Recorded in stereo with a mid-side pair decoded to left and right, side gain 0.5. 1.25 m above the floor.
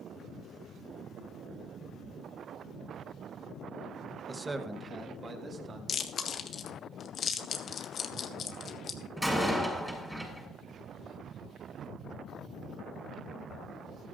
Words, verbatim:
The servant had, by this time,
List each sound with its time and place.
4.3 s a man speaking: 15° right, 1.0 m; by 5.8 s 40° right, 2.5 m
5.9 s chewing: 50° left, 1.4 m
9.2 s a door slam: 5° right, 6 m